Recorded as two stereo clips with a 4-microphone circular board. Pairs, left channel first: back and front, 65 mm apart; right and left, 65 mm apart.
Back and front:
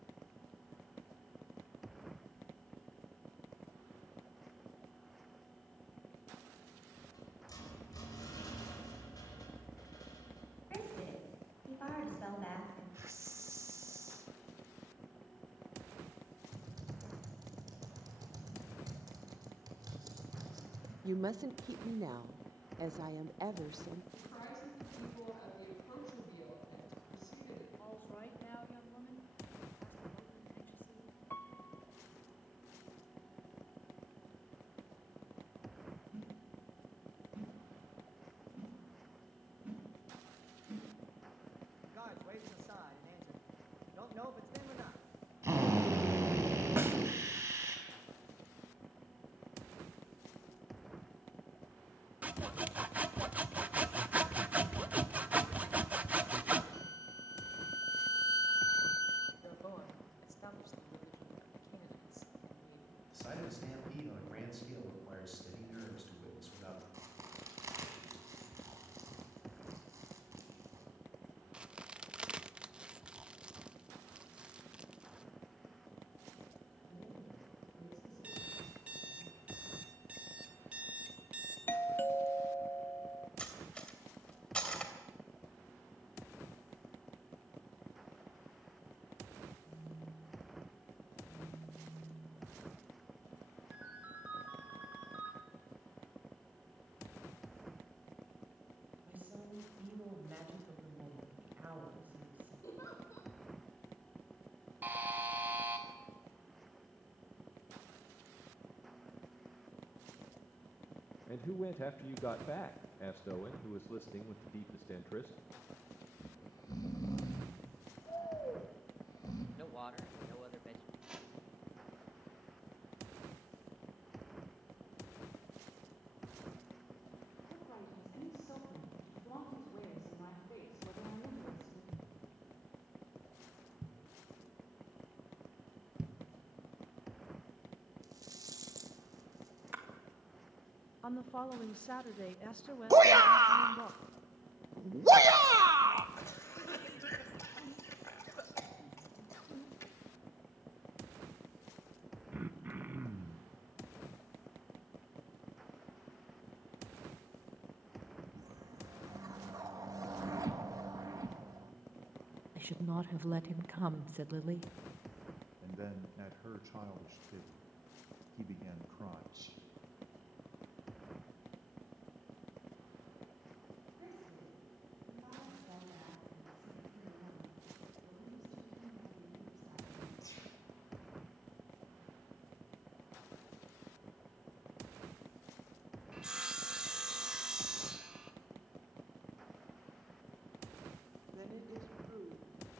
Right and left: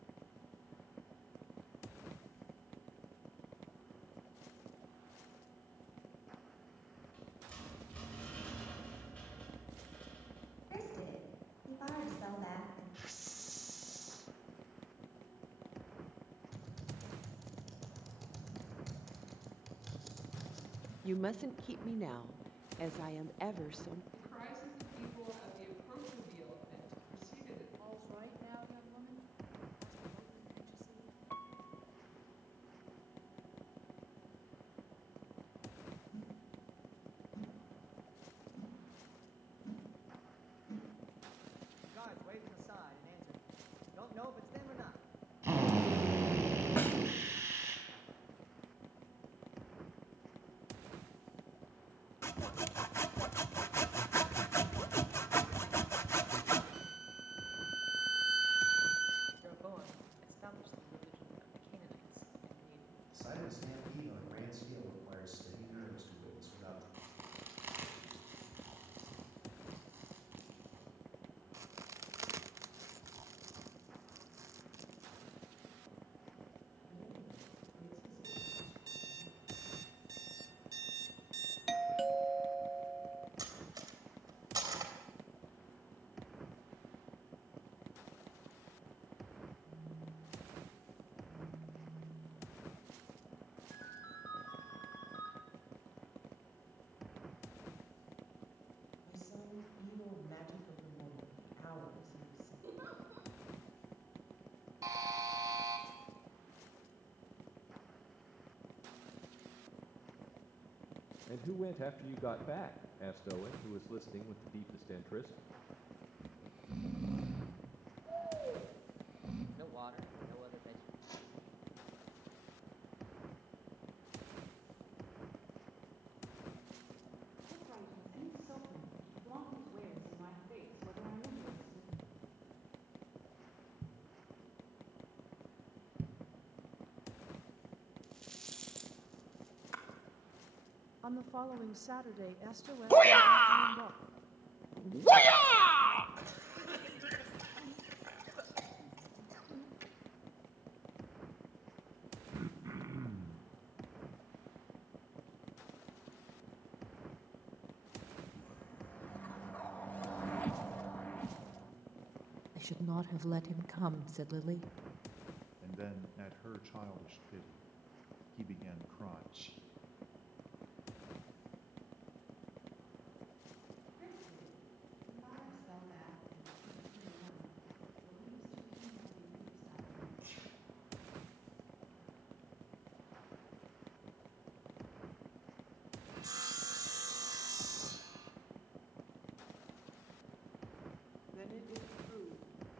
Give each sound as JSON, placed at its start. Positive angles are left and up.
{"t": 6.9, "sound": "a rattle", "azimuth_deg": -160, "distance_m": 6.0}
{"t": 10.7, "sound": "a woman speaking", "azimuth_deg": -115, "distance_m": 7.0}
{"t": 12.9, "sound": "a hiss", "azimuth_deg": 5, "distance_m": 1.0}
{"t": 16.5, "sound": "typing on a keyboard", "azimuth_deg": 0, "distance_m": 3.0}
{"t": 21.0, "sound": "a woman speaking", "azimuth_deg": -10, "distance_m": 0.6}
{"t": 24.1, "sound": "a woman speaking", "azimuth_deg": -170, "distance_m": 8.5}
{"t": 27.8, "sound": "a woman speaking", "azimuth_deg": 120, "distance_m": 2.5}
{"t": 31.3, "sound": "a piano", "azimuth_deg": -135, "distance_m": 0.5}
{"t": 36.1, "sound": "a whoosh", "azimuth_deg": -70, "distance_m": 8.0}
{"t": 41.9, "sound": "a man speaking", "azimuth_deg": 45, "distance_m": 2.0}
{"t": 45.4, "sound": "a drill", "azimuth_deg": 45, "distance_m": 4.5}
{"t": 46.8, "sound": "a snare drum", "azimuth_deg": -40, "distance_m": 1.4}
{"t": 52.2, "sound": "sawing", "azimuth_deg": -60, "distance_m": 0.8}
{"t": 56.7, "sound": "a violin", "azimuth_deg": 175, "distance_m": 0.6}
{"t": 59.4, "sound": "a woman speaking", "azimuth_deg": 155, "distance_m": 2.5}
{"t": 63.1, "sound": "a man speaking", "azimuth_deg": 90, "distance_m": 8.0}
{"t": 66.9, "sound": "a crack", "azimuth_deg": 40, "distance_m": 4.0}
{"t": 71.5, "sound": "a crack", "azimuth_deg": 70, "distance_m": 0.5}
{"t": 76.9, "sound": "a woman speaking", "azimuth_deg": -170, "distance_m": 9.5}
{"t": 78.2, "sound": "an alarm clock", "azimuth_deg": 70, "distance_m": 1.8}
{"t": 81.7, "sound": "a doorbell", "azimuth_deg": 180, "distance_m": 0.5}
{"t": 83.4, "sound": "cutlery clinking", "azimuth_deg": 105, "distance_m": 3.0}
{"t": 89.6, "sound": "a phone buzzing", "azimuth_deg": 110, "distance_m": 2.0}
{"t": 93.7, "sound": "a ringtone", "azimuth_deg": -60, "distance_m": 6.0}
{"t": 99.1, "sound": "a woman speaking", "azimuth_deg": -65, "distance_m": 5.0}
{"t": 102.6, "sound": "a giggle", "azimuth_deg": 140, "distance_m": 5.0}
{"t": 104.8, "sound": "a buzzer", "azimuth_deg": 60, "distance_m": 3.0}
{"t": 111.3, "sound": "a man speaking", "azimuth_deg": -130, "distance_m": 0.9}
{"t": 116.2, "sound": "snoring", "azimuth_deg": 170, "distance_m": 1.7}
{"t": 119.6, "sound": "a man speaking", "azimuth_deg": 100, "distance_m": 1.2}
{"t": 121.0, "sound": "chopping", "azimuth_deg": -75, "distance_m": 2.0}
{"t": 127.5, "sound": "a woman speaking", "azimuth_deg": 150, "distance_m": 4.0}
{"t": 131.9, "sound": "a thud", "azimuth_deg": 65, "distance_m": 1.3}
{"t": 138.0, "sound": "a rattle", "azimuth_deg": -10, "distance_m": 0.5}
{"t": 139.7, "sound": "a splash", "azimuth_deg": -55, "distance_m": 2.0}
{"t": 141.0, "sound": "a woman speaking", "azimuth_deg": 110, "distance_m": 1.0}
{"t": 142.9, "sound": "a shout", "azimuth_deg": -30, "distance_m": 1.1}
{"t": 146.2, "sound": "a cough", "azimuth_deg": 140, "distance_m": 2.5}
{"t": 152.3, "sound": "throat clearing", "azimuth_deg": 60, "distance_m": 0.8}
{"t": 158.3, "sound": "a whoosh", "azimuth_deg": -25, "distance_m": 1.2}
{"t": 162.6, "sound": "a woman speaking", "azimuth_deg": 60, "distance_m": 0.8}
{"t": 165.6, "sound": "a man speaking", "azimuth_deg": 20, "distance_m": 1.0}
{"t": 169.3, "sound": "whispering", "azimuth_deg": 10, "distance_m": 2.5}
{"t": 174.0, "sound": "a woman speaking", "azimuth_deg": 20, "distance_m": 9.0}
{"t": 180.2, "sound": "a gunshot", "azimuth_deg": 150, "distance_m": 8.0}
{"t": 186.1, "sound": "sawing", "azimuth_deg": 80, "distance_m": 1.7}
{"t": 191.3, "sound": "a woman speaking", "azimuth_deg": -20, "distance_m": 2.0}